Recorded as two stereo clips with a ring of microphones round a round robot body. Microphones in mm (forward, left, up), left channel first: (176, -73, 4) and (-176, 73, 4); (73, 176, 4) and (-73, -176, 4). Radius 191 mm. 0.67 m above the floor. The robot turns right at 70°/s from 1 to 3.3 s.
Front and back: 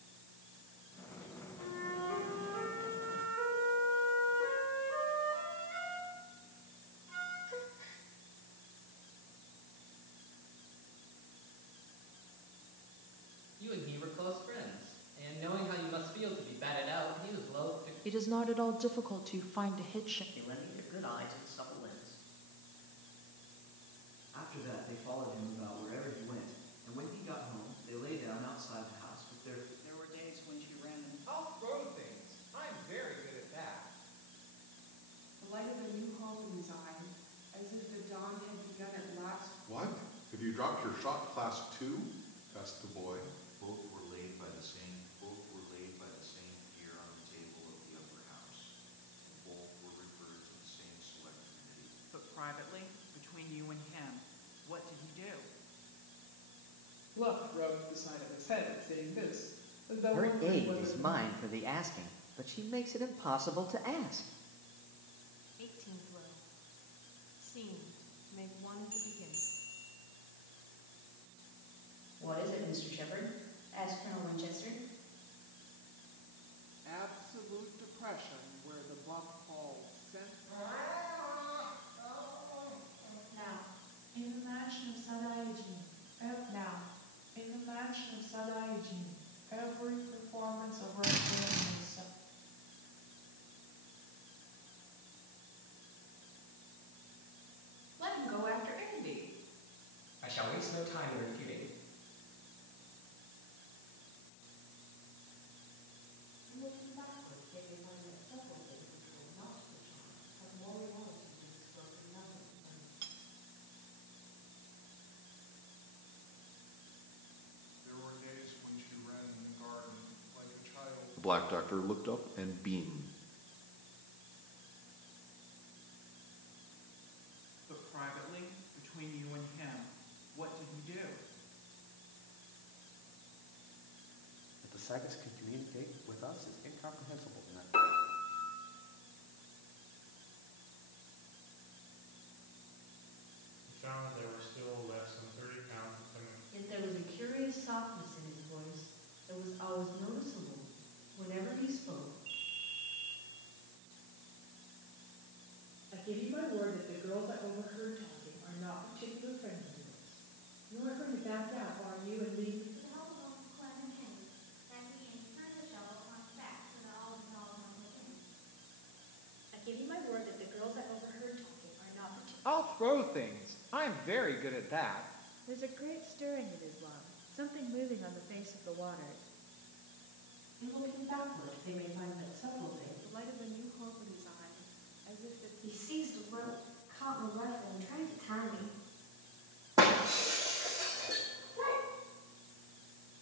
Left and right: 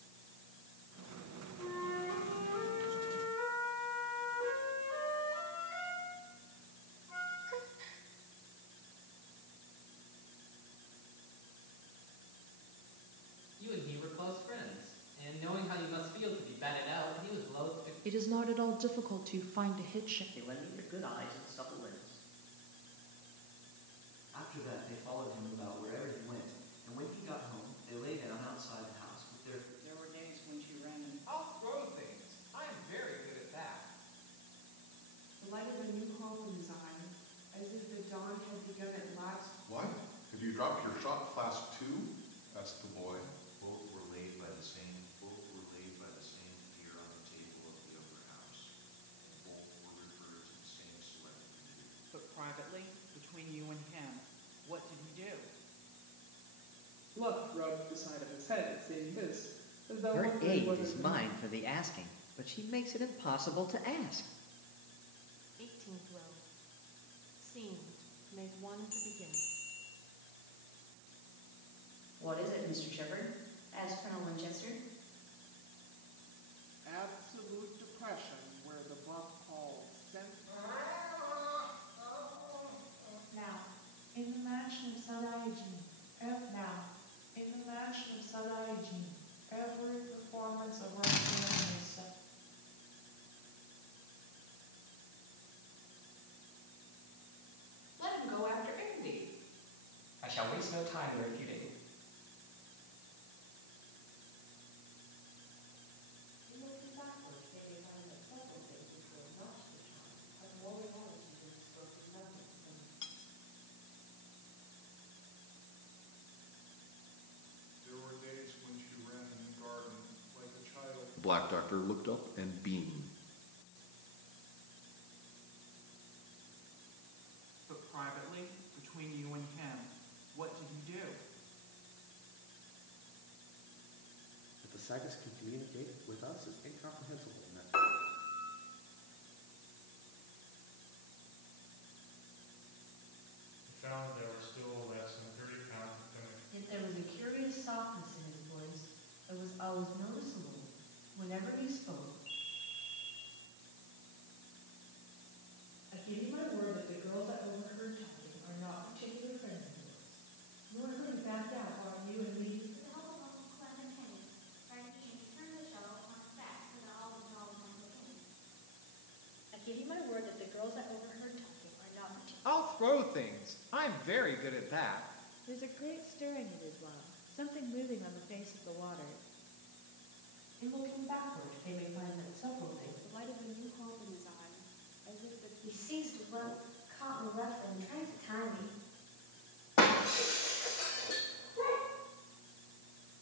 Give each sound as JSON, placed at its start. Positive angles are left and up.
{"t": 1.6, "sound": "a flute", "azimuth_deg": -10, "distance_m": 2.5}
{"t": 7.5, "sound": "a gasp", "azimuth_deg": -105, "distance_m": 0.9}
{"t": 13.6, "sound": "a man speaking", "azimuth_deg": 95, "distance_m": 2.5}
{"t": 18.1, "sound": "a woman speaking", "azimuth_deg": -110, "distance_m": 0.5}
{"t": 20.4, "sound": "a man speaking", "azimuth_deg": -15, "distance_m": 1.2}
{"t": 24.3, "sound": "a man speaking", "azimuth_deg": 100, "distance_m": 4.0}
{"t": 29.8, "sound": "a man speaking", "azimuth_deg": -45, "distance_m": 1.4}
{"t": 31.3, "sound": "a woman speaking", "azimuth_deg": 90, "distance_m": 3.0}
{"t": 35.4, "sound": "a woman speaking", "azimuth_deg": 90, "distance_m": 4.0}
{"t": 39.7, "sound": "a man speaking", "azimuth_deg": 70, "distance_m": 1.9}
{"t": 43.6, "sound": "a man speaking", "azimuth_deg": 115, "distance_m": 2.0}
{"t": 45.2, "sound": "a man speaking", "azimuth_deg": 25, "distance_m": 2.0}
{"t": 52.1, "sound": "a woman speaking", "azimuth_deg": -50, "distance_m": 0.9}
{"t": 57.2, "sound": "a woman speaking", "azimuth_deg": -35, "distance_m": 1.2}
{"t": 60.1, "sound": "a man speaking", "azimuth_deg": 85, "distance_m": 0.5}
{"t": 65.6, "sound": "a woman speaking", "azimuth_deg": -20, "distance_m": 0.9}
{"t": 68.9, "sound": "a bell", "azimuth_deg": 70, "distance_m": 1.7}
{"t": 72.2, "sound": "a woman speaking", "azimuth_deg": 60, "distance_m": 3.5}
{"t": 76.8, "sound": "a woman speaking", "azimuth_deg": -150, "distance_m": 0.8}
{"t": 80.5, "sound": "crying", "azimuth_deg": 105, "distance_m": 2.5}
{"t": 83.3, "sound": "a woman speaking", "azimuth_deg": 95, "distance_m": 4.0}
{"t": 86.5, "sound": "a woman speaking", "azimuth_deg": 75, "distance_m": 3.5}
{"t": 91.0, "sound": "a drill", "azimuth_deg": 90, "distance_m": 1.0}
{"t": 98.0, "sound": "a woman speaking", "azimuth_deg": 100, "distance_m": 2.5}
{"t": 100.2, "sound": "a man speaking", "azimuth_deg": 45, "distance_m": 3.0}
{"t": 106.5, "sound": "a woman speaking", "azimuth_deg": 65, "distance_m": 5.0}
{"t": 113.0, "sound": "cutlery clinking", "azimuth_deg": 110, "distance_m": 0.6}
{"t": 117.8, "sound": "a man speaking", "azimuth_deg": -30, "distance_m": 2.5}
{"t": 121.2, "sound": "a man speaking", "azimuth_deg": 60, "distance_m": 0.5}
{"t": 127.7, "sound": "a woman speaking", "azimuth_deg": -80, "distance_m": 1.5}
{"t": 134.6, "sound": "a man speaking", "azimuth_deg": 5, "distance_m": 1.0}
{"t": 137.7, "sound": "a piano", "azimuth_deg": 50, "distance_m": 1.5}
{"t": 143.7, "sound": "a man speaking", "azimuth_deg": 110, "distance_m": 3.0}
{"t": 146.5, "sound": "a woman speaking", "azimuth_deg": 85, "distance_m": 3.0}
{"t": 152.3, "sound": "a ringtone", "azimuth_deg": 105, "distance_m": 1.4}
{"t": 155.9, "sound": "a woman speaking", "azimuth_deg": 85, "distance_m": 2.0}
{"t": 162.7, "sound": "a woman speaking", "azimuth_deg": 80, "distance_m": 4.0}
{"t": 169.5, "sound": "a woman speaking", "azimuth_deg": 100, "distance_m": 1.7}
{"t": 172.4, "sound": "a woman speaking", "azimuth_deg": 60, "distance_m": 0.6}
{"t": 175.5, "sound": "a woman speaking", "azimuth_deg": 120, "distance_m": 0.6}
{"t": 180.6, "sound": "a woman speaking", "azimuth_deg": 95, "distance_m": 4.0}
{"t": 183.0, "sound": "a woman speaking", "azimuth_deg": 130, "distance_m": 1.1}
{"t": 185.6, "sound": "a woman speaking", "azimuth_deg": 100, "distance_m": 3.5}
{"t": 189.8, "sound": "breaking glass", "azimuth_deg": 75, "distance_m": 3.0}